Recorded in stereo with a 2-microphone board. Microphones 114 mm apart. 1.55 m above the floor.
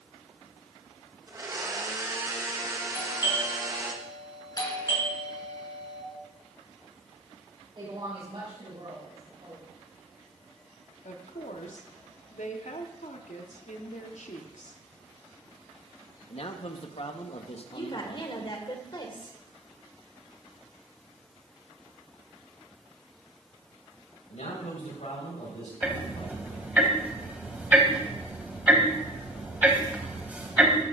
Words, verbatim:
They belong as much to the world as the whole. Of course, they have pockets in their cheeks. Now comes the problem of this. You got hint of that good place. Now comes the problem of this.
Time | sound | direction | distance
1.3 | a blender | 25° right (ahead or behind) | 1.2 m
2.9 | a doorbell | 35° left (ahead or behind) | 5 m
7.8 | a woman speaking | 45° right (ahead or behind) | 4 m
11.1 | a woman speaking | 80° left | 1.1 m
16.3 | a man speaking | 55° left (ahead or behind) | 1.0 m
17.7 | a woman speaking | 40° left (ahead or behind) | 1.8 m
24.3 | a man speaking | 85° left | 4.5 m
25.8 | ticking | 15° right (ahead or behind) | 1.4 m